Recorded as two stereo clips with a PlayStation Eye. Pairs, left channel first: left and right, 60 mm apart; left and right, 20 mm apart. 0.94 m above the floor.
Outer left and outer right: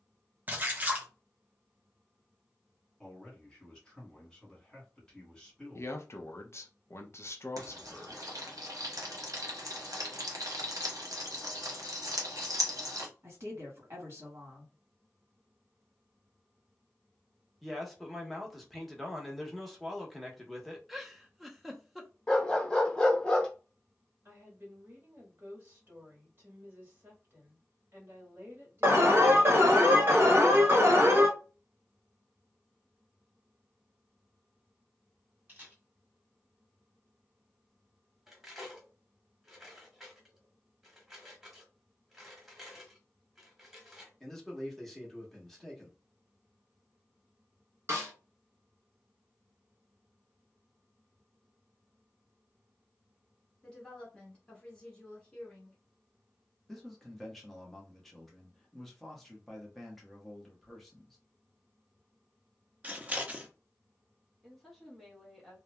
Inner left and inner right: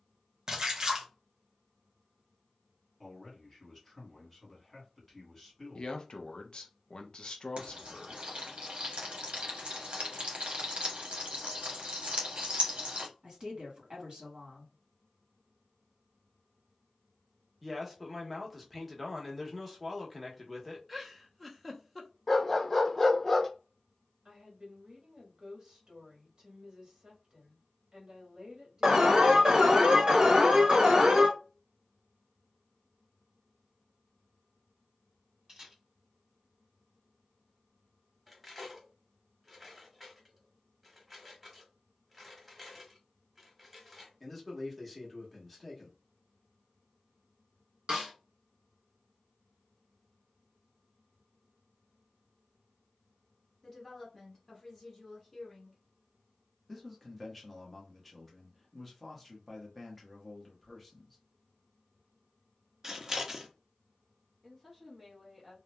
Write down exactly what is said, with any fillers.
Already she was trembling so that half the tea was spilled. He afterwards went to Strasbourg. I stayed there for ever so long. Yes, but my mouth is painted on and there's no swallow connected with it. I had been reading a ghost story to Missus Septon, and I laid it down. In this belief, they seem to have been mistaken. The development of residual hearing. This was conventional among the children and was fostered by the banter of older persons. In such a melee as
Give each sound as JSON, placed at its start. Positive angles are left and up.
{"t": 0.5, "sound": "a splash", "side_deg": -30, "distance_m": 0.7}
{"t": 3.0, "sound": "a man speaking", "side_deg": 5, "distance_m": 1.8}
{"t": 5.8, "sound": "a man speaking", "side_deg": 50, "distance_m": 0.6}
{"t": 7.6, "sound": "frying", "side_deg": -75, "distance_m": 0.9}
{"t": 13.2, "sound": "a woman speaking", "side_deg": -45, "distance_m": 1.6}
{"t": 17.6, "sound": "a man speaking", "side_deg": 5, "distance_m": 0.8}
{"t": 20.9, "sound": "a giggle", "side_deg": 0, "distance_m": 0.5}
{"t": 22.3, "sound": "a dog barking", "side_deg": 15, "distance_m": 0.7}
{"t": 24.2, "sound": "a woman speaking", "side_deg": -40, "distance_m": 1.5}
{"t": 28.8, "sound": "an alarm", "side_deg": -45, "distance_m": 0.7}
{"t": 35.5, "sound": "a camera shutter", "side_deg": -30, "distance_m": 1.5}
{"t": 38.3, "sound": "cutlery clinking", "side_deg": -5, "distance_m": 1.0}
{"t": 44.2, "sound": "a man speaking", "side_deg": 5, "distance_m": 1.0}
{"t": 47.9, "sound": "a snare drum", "side_deg": -55, "distance_m": 1.4}
{"t": 53.6, "sound": "a woman speaking", "side_deg": 15, "distance_m": 1.0}
{"t": 56.7, "sound": "a man speaking", "side_deg": 0, "distance_m": 0.9}
{"t": 62.8, "sound": "scissors", "side_deg": -25, "distance_m": 0.5}
{"t": 64.4, "sound": "a woman speaking", "side_deg": 0, "distance_m": 1.2}